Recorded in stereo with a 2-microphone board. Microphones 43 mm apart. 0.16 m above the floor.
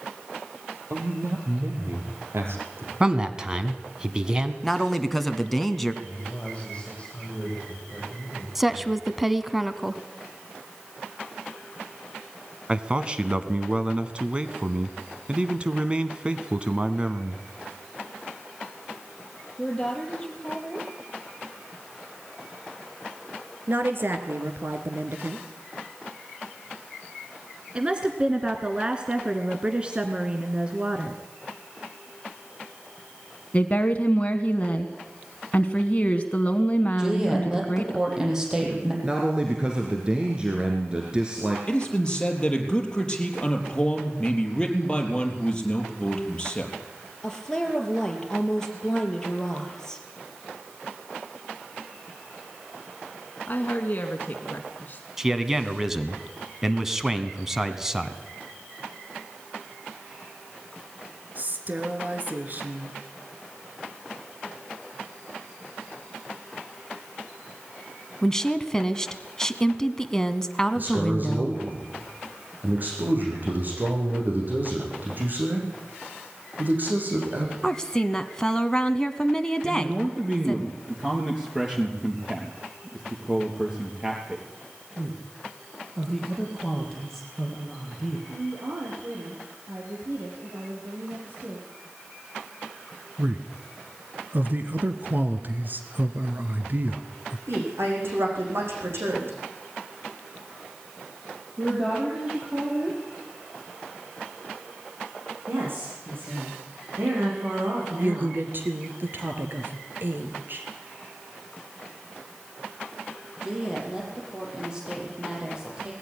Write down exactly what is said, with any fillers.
From that time, he began, not only because of the danger. Such was the petty chronicle. I thought she loved me well enough to wait for me, and even to remain faithful to my memory. Your daughter, did you call her? Not exactly, replied the mendicant. It must have been about the last effort of a British submarine in those waters. They buried him where he lay, and for years the lonely man Juliet left the port in a state of... Not only because of the danger and the dislike... It has been said that a good critique on a poem may be written by one who is no poet himself. A flare of light almost blinded her eyes. I hardly ever take breakfast. She had again arisen, and was swaying from side to side. Sterilization. When she had finished, she emptied the ends out of the window. An exposure to the strong wind of the desert, did you say? With excessive... I've seen that fellow around here for many a day. The common expression of contempt is to call a person cat-faced. Of the other qualities of an idea. We are British. I repeat it if I was in the next state. Three. Of the other qualities of our idea. Speak, I interrupted, much perturbed. Your daughter, did you call her? Yes, he said. They are not far off. You alluded to the topic of age. Juliet left the port in a state of mad exultation.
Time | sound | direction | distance
0.9 | a man speaking | 60° right (ahead or behind) | 4 m
3.0 | a man speaking | 20° right (ahead or behind) | 1.2 m
4.6 | a man speaking | 5° left (ahead or behind) | 1.2 m
6.0 | a man speaking | 25° left (ahead or behind) | 8 m
8.6 | a woman speaking | 5° right (ahead or behind) | 1.0 m
12.7 | a man speaking | 25° right (ahead or behind) | 1.3 m
19.6 | a woman speaking | 20° left (ahead or behind) | 4.5 m
23.7 | a woman speaking | 60° right (ahead or behind) | 2.5 m
27.8 | a woman speaking | 25° right (ahead or behind) | 1.7 m
33.5 | a woman speaking | 30° left (ahead or behind) | 1.2 m
37.0 | a woman speaking | 10° right (ahead or behind) | 6.5 m
39.0 | a man speaking | 20° right (ahead or behind) | 2.5 m
41.7 | a man speaking | 20° left (ahead or behind) | 4 m
47.2 | a woman speaking | 15° left (ahead or behind) | 4 m
53.5 | a woman speaking | 40° left (ahead or behind) | 1.6 m
55.2 | a man speaking | 10° right (ahead or behind) | 1.4 m
61.4 | a woman speaking | 40° right (ahead or behind) | 3 m
68.2 | a woman speaking | 10° left (ahead or behind) | 1.1 m
70.8 | a man speaking | 40° right (ahead or behind) | 7.5 m
77.6 | a woman speaking | 15° left (ahead or behind) | 1.0 m
79.6 | a man speaking | 20° right (ahead or behind) | 3 m
85.0 | a man speaking | 10° left (ahead or behind) | 5 m
88.3 | a woman speaking | 60° right (ahead or behind) | 6.5 m
93.2 | a man speaking | 50° right (ahead or behind) | 1.7 m
97.5 | a woman speaking | 65° right (ahead or behind) | 8 m
101.6 | a woman speaking | 15° right (ahead or behind) | 5.5 m
105.5 | a woman speaking | 55° right (ahead or behind) | 9.5 m
108.0 | a woman speaking | 50° right (ahead or behind) | 3.5 m
113.4 | a woman speaking | 15° right (ahead or behind) | 6 m